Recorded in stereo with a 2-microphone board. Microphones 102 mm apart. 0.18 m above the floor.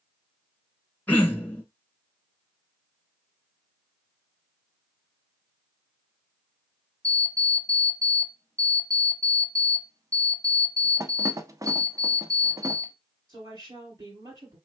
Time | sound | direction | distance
1.1 | throat clearing | 15° left (ahead or behind) | 2 m
7.0 | an alarm clock | 35° right (ahead or behind) | 0.6 m
13.3 | a woman speaking | 40° right (ahead or behind) | 4 m